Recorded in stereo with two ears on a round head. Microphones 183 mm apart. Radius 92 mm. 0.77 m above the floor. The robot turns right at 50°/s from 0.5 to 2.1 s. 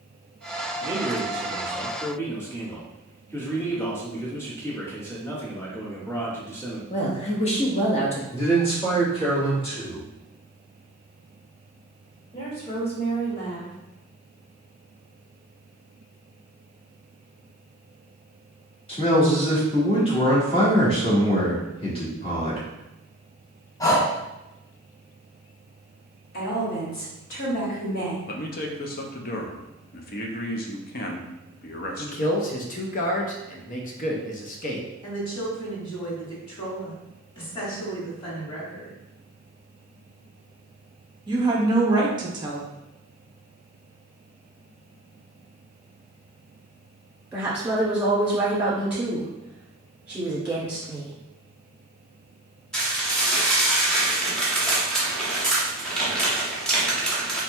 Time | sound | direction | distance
0.8 | a man speaking | 50° right | 1.4 m
6.9 | a woman speaking | 30° left (ahead or behind) | 0.7 m
8.3 | a man speaking | 30° left (ahead or behind) | 1.9 m
12.3 | a woman speaking | 30° left (ahead or behind) | 1.5 m
18.9 | a man speaking | 30° left (ahead or behind) | 1.5 m
23.8 | breathing | 15° left (ahead or behind) | 0.8 m
26.3 | a woman speaking | 50° left (ahead or behind) | 1.6 m
28.3 | a man speaking | 45° left (ahead or behind) | 0.6 m
32.0 | a man speaking | 40° left (ahead or behind) | 0.6 m
35.0 | a woman speaking | 25° left (ahead or behind) | 1.5 m
41.3 | a woman speaking | 20° right (ahead or behind) | 0.7 m
47.3 | a woman speaking | 10° right (ahead or behind) | 1.9 m
52.7 | dishes clattering | 5° left (ahead or behind) | 1.0 m